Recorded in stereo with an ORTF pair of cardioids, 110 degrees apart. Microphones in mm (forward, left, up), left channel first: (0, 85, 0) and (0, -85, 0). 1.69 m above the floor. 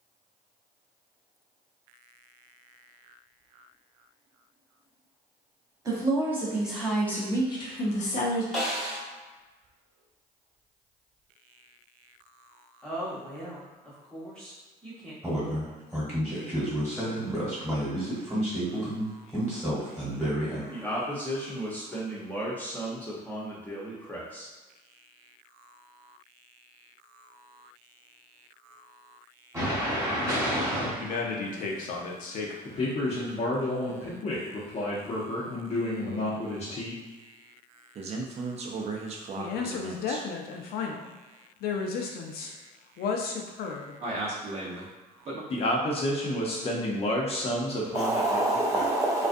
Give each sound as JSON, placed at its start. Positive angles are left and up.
{"t": 5.8, "sound": "a woman speaking", "azimuth_deg": -20, "distance_m": 1.2}
{"t": 8.5, "sound": "a snare drum", "azimuth_deg": 0, "distance_m": 1.1}
{"t": 12.8, "sound": "a woman speaking", "azimuth_deg": 5, "distance_m": 1.1}
{"t": 15.2, "sound": "a man speaking", "azimuth_deg": 0, "distance_m": 1.3}
{"t": 20.7, "sound": "a man speaking", "azimuth_deg": 10, "distance_m": 0.9}
{"t": 29.5, "sound": "an explosion", "azimuth_deg": -15, "distance_m": 1.1}
{"t": 31.0, "sound": "a man speaking", "azimuth_deg": 55, "distance_m": 0.6}
{"t": 32.6, "sound": "a man speaking", "azimuth_deg": 40, "distance_m": 0.7}
{"t": 38.0, "sound": "a man speaking", "azimuth_deg": -40, "distance_m": 0.5}
{"t": 39.4, "sound": "a woman speaking", "azimuth_deg": 70, "distance_m": 0.5}
{"t": 44.0, "sound": "a man speaking", "azimuth_deg": -40, "distance_m": 0.7}
{"t": 45.5, "sound": "a man speaking", "azimuth_deg": 40, "distance_m": 0.7}
{"t": 48.0, "sound": "boiling", "azimuth_deg": -20, "distance_m": 0.5}